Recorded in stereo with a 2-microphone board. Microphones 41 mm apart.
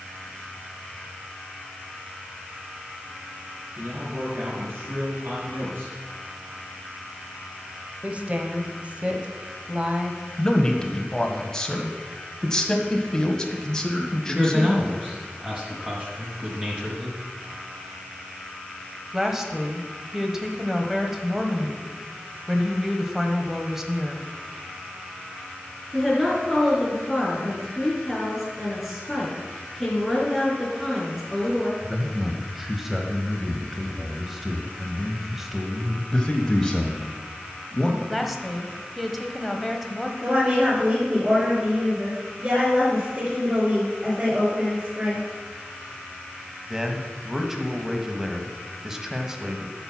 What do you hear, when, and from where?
3.8 s a man speaking: 65° right (ahead or behind), 3 m
8.0 s a woman speaking: 30° right (ahead or behind), 1.2 m
10.4 s a man speaking: 15° left (ahead or behind), 1.3 m
14.3 s a man speaking: 30° right (ahead or behind), 1.6 m
19.1 s a woman speaking: 10° right (ahead or behind), 1.1 m
25.9 s a woman speaking: 5° right (ahead or behind), 3 m
31.8 s a man speaking: 5° right (ahead or behind), 1.0 m
36.1 s a man speaking: 5° left (ahead or behind), 1.1 m
38.1 s a woman speaking: centre (ahead or behind), 1.0 m
40.2 s a woman speaking: 40° right (ahead or behind), 3.5 m
46.7 s a man speaking: 15° right (ahead or behind), 1.2 m